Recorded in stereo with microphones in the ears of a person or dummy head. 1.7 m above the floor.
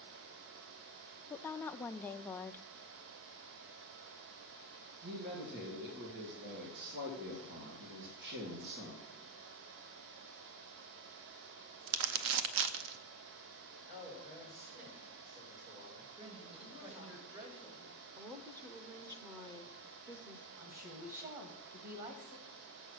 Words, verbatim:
Wilt thou not one day, Lord? He meditated with his legs slightly apart and his chin sunk. Oh, very sick, said the Lord. When you look dreadful. I want us to arrange my business. I'm sure we shall, if he likes it.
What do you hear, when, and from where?
1.3 s a woman speaking: 10° left (ahead or behind), 0.6 m
5.0 s a man speaking: 55° right (ahead or behind), 1.9 m
11.9 s crumpling: 70° right (ahead or behind), 0.7 m
13.9 s a man speaking: 35° right (ahead or behind), 5 m
16.2 s a man speaking: 25° right (ahead or behind), 3.5 m
18.2 s a woman speaking: 20° right (ahead or behind), 0.6 m
20.6 s a woman speaking: 45° right (ahead or behind), 1.6 m